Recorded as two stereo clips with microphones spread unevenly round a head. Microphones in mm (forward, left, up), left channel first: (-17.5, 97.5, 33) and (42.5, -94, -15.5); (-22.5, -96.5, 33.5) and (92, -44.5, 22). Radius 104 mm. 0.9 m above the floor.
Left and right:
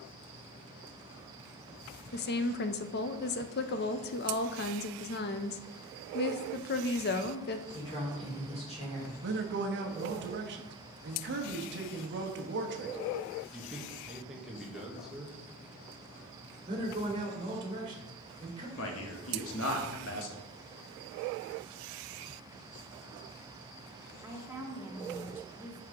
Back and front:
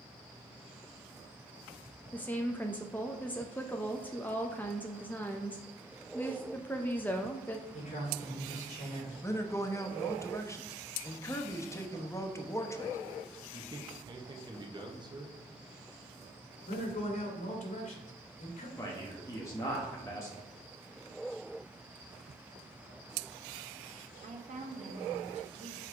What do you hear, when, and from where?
2.1 s a woman speaking: 130° left, 0.6 m
7.7 s a woman speaking: 170° left, 3 m
9.2 s a man speaking: 90° right, 1.1 m
13.5 s a man speaking: straight ahead, 1.2 m
16.7 s a man speaking: 140° right, 1.8 m
18.8 s a man speaking: 130° left, 1.3 m
24.2 s a woman speaking: 5° left, 1.4 m